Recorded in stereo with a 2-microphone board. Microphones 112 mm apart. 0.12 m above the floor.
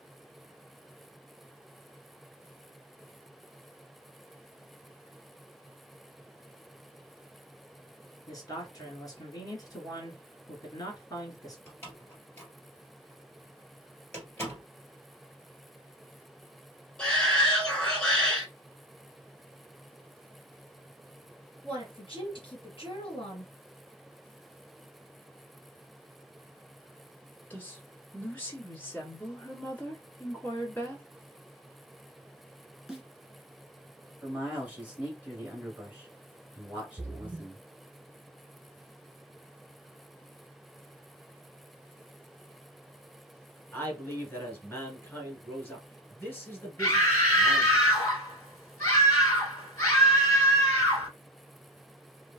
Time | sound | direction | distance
8.3 | a man speaking | 35° left (ahead or behind) | 1.9 m
11.7 | a door slam | 20° left (ahead or behind) | 2 m
17.0 | a shout | 10° left (ahead or behind) | 1.3 m
21.6 | a woman speaking | 55° left (ahead or behind) | 1.9 m
27.5 | a woman speaking | 15° left (ahead or behind) | 1.1 m
32.9 | a snare drum | 5° right (ahead or behind) | 1.6 m
34.2 | a man speaking | 10° right (ahead or behind) | 1.5 m
37.0 | a splash | 25° right (ahead or behind) | 1.4 m
43.7 | a man speaking | 15° left (ahead or behind) | 1.3 m
46.8 | a scream | 30° left (ahead or behind) | 2.5 m